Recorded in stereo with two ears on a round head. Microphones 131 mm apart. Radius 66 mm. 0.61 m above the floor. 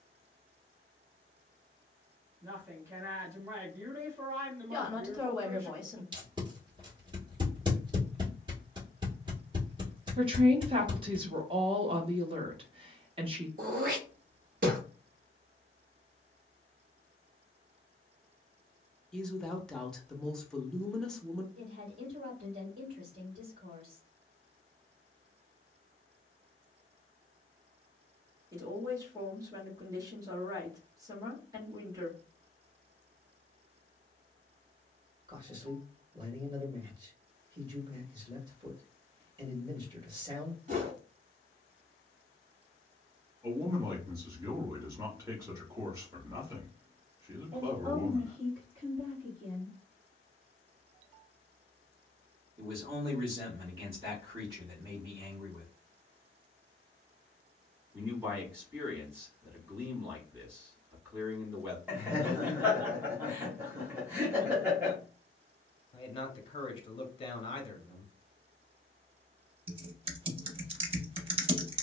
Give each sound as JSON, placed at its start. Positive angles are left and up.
{"t": 2.4, "sound": "a woman speaking", "side_deg": -20, "distance_m": 1.2}
{"t": 4.7, "sound": "a woman speaking", "side_deg": -5, "distance_m": 1.0}
{"t": 6.1, "sound": "tape being pulled", "side_deg": -35, "distance_m": 1.4}
{"t": 10.2, "sound": "a woman speaking", "side_deg": -40, "distance_m": 0.8}
{"t": 13.6, "sound": "throat clearing", "side_deg": -70, "distance_m": 0.8}
{"t": 19.1, "sound": "a woman speaking", "side_deg": 5, "distance_m": 0.6}
{"t": 21.6, "sound": "a woman speaking", "side_deg": -55, "distance_m": 1.5}
{"t": 28.5, "sound": "a woman speaking", "side_deg": -25, "distance_m": 1.3}
{"t": 35.3, "sound": "a man speaking", "side_deg": -35, "distance_m": 1.6}
{"t": 40.7, "sound": "a whoosh", "side_deg": -65, "distance_m": 1.2}
{"t": 43.4, "sound": "a man speaking", "side_deg": -20, "distance_m": 0.9}
{"t": 47.5, "sound": "a woman speaking", "side_deg": -15, "distance_m": 1.7}
{"t": 52.6, "sound": "a man speaking", "side_deg": -45, "distance_m": 1.3}
{"t": 57.9, "sound": "a man speaking", "side_deg": -20, "distance_m": 1.7}
{"t": 61.9, "sound": "laughter", "side_deg": -15, "distance_m": 1.0}
{"t": 65.9, "sound": "a man speaking", "side_deg": 40, "distance_m": 0.9}
{"t": 69.7, "sound": "typing on a keyboard", "side_deg": -40, "distance_m": 0.5}